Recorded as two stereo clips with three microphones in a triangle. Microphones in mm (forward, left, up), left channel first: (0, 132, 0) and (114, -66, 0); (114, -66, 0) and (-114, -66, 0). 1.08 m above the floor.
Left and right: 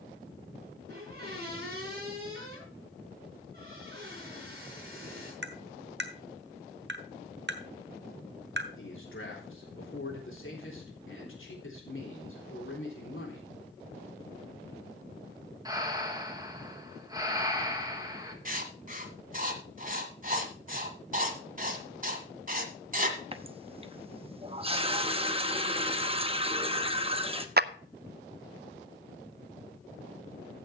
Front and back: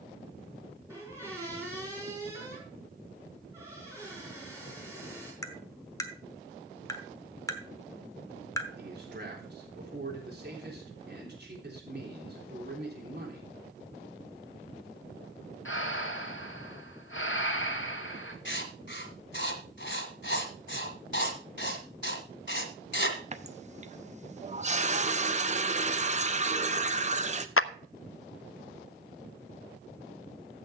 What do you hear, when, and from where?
0.9 s a squeak: 100° right, 5.5 m
5.4 s tapping: 75° right, 1.0 m
8.8 s a man speaking: 140° left, 3 m
15.7 s breathing: 10° left, 1.5 m
18.4 s writing: 15° right, 1.6 m
23.3 s a running tap: 120° right, 0.7 m
27.6 s a clap: 15° right, 0.5 m